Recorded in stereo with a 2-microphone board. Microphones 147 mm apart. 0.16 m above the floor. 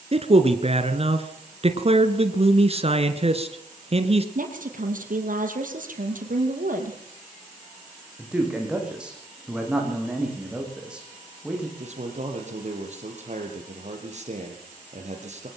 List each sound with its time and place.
0.1 s a man speaking: 45° right (ahead or behind), 2 m
4.3 s a woman speaking: 70° right (ahead or behind), 5 m
8.2 s a man speaking: 5° right (ahead or behind), 8.5 m
11.8 s a man speaking: 50° right (ahead or behind), 5.5 m